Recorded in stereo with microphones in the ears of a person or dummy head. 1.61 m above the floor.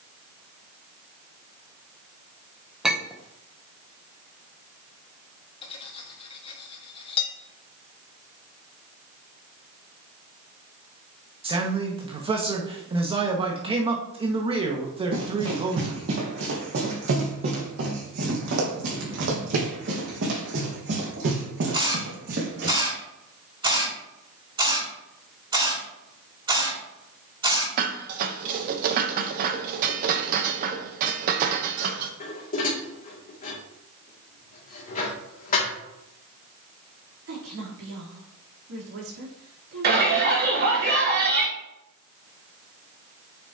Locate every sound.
2.8 s a clink: 5° right (ahead or behind), 0.9 m
5.6 s cutlery clinking: 35° left (ahead or behind), 1.6 m
11.4 s a man speaking: 30° right (ahead or behind), 1.8 m
15.1 s running footsteps: 50° right (ahead or behind), 3.5 m; by 22.7 s 65° right (ahead or behind), 5 m
21.7 s a camera shutter: 25° right (ahead or behind), 4 m
27.8 s dishes clattering: 50° right (ahead or behind), 1.1 m
32.2 s dishes clattering: 45° left (ahead or behind), 2.5 m
37.3 s a woman speaking: 85° right, 4 m
39.8 s a shout: 65° right (ahead or behind), 4.5 m